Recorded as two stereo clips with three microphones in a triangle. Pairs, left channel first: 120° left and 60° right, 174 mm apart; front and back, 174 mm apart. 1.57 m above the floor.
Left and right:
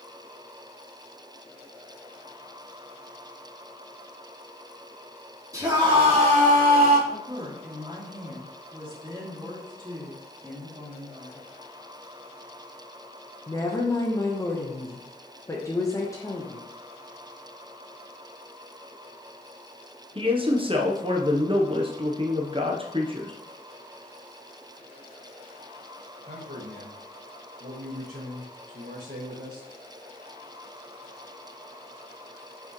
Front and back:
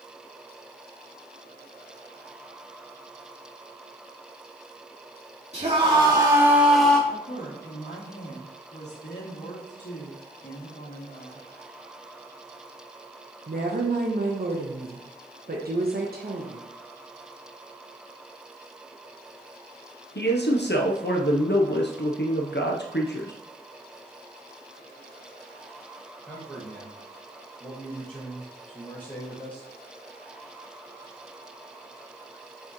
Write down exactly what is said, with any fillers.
A bird in my hand was then worth two in the bonfire. Never mind my Lord and me, but do as I tell you. He is himself one of the noblest looking of God's creatures. Comfort him. Will you return to Marseille with us?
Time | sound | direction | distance
5.5 | a scream | 130° right | 3 m
7.1 | a woman speaking | straight ahead | 2.5 m
13.5 | a woman speaking | 170° right | 1.0 m
20.1 | a man speaking | 5° right | 0.8 m
26.3 | a man speaking | 80° right | 1.8 m